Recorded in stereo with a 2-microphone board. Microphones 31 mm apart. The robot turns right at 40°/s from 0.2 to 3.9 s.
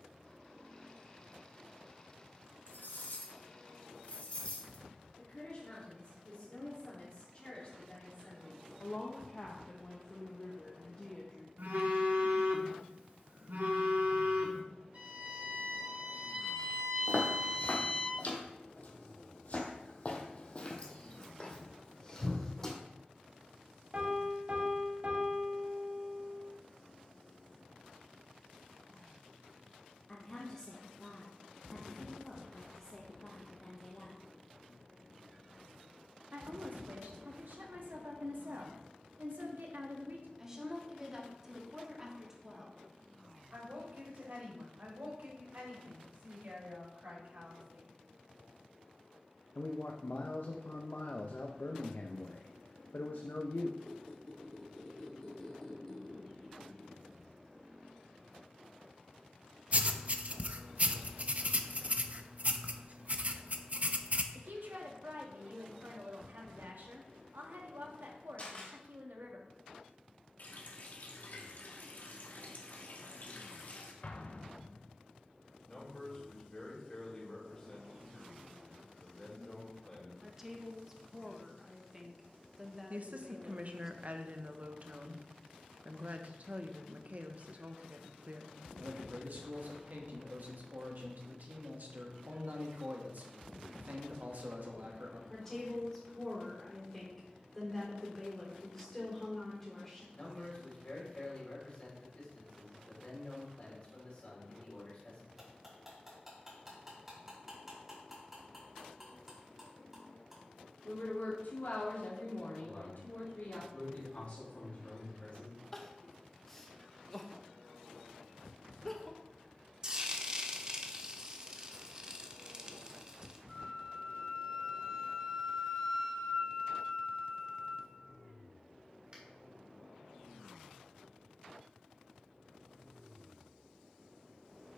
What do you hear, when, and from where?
2.7 s cutlery clinking: 80° left, 1.4 m; by 4.8 s 45° left (ahead or behind), 1.4 m
5.2 s a woman speaking: 40° left (ahead or behind), 2.5 m
8.8 s a woman speaking: 35° left (ahead or behind), 1.0 m
11.6 s a phone buzzing: 70° right (ahead or behind), 1.5 m
14.9 s a violin: 45° right (ahead or behind), 4.5 m
17.1 s footsteps: 55° left (ahead or behind), 2.5 m; by 22.8 s 15° left (ahead or behind), 2.5 m
23.9 s a piano: 45° right (ahead or behind), 1.8 m
30.1 s a woman speaking: 20° left (ahead or behind), 1.4 m
36.3 s a woman speaking: 85° right, 1.9 m
40.4 s a woman speaking: 20° right (ahead or behind), 2 m
43.5 s a woman speaking: 55° right (ahead or behind), 5 m
49.5 s a man speaking: 80° left, 0.7 m
53.8 s a squeak: 25° left (ahead or behind), 1.7 m
59.7 s writing: 45° right (ahead or behind), 0.6 m
64.3 s a woman speaking: 85° right, 1.7 m
68.4 s a camera shutter: 45° left (ahead or behind), 3.5 m
70.4 s a running tap: 55° left (ahead or behind), 1.3 m
74.0 s an explosion: 50° left (ahead or behind), 1.0 m
75.7 s a man speaking: 20° left (ahead or behind), 4 m
80.2 s a woman speaking: 10° right (ahead or behind), 1.2 m
82.9 s a woman speaking: 50° right (ahead or behind), 0.9 m
88.8 s a man speaking: 60° right (ahead or behind), 1.7 m
95.3 s a woman speaking: 10° left (ahead or behind), 3.5 m
100.1 s a man speaking: 40° left (ahead or behind), 3.5 m
105.4 s cutlery clinking: 10° right (ahead or behind), 5 m
110.8 s a woman speaking: 85° left, 2 m
112.6 s a man speaking: 45° left (ahead or behind), 2.5 m
115.7 s crying: 10° left (ahead or behind), 0.9 m
119.8 s frying: 25° right (ahead or behind), 1.0 m
123.5 s a flute: 5° right (ahead or behind), 2.5 m
129.1 s a finger snap: 30° right (ahead or behind), 3 m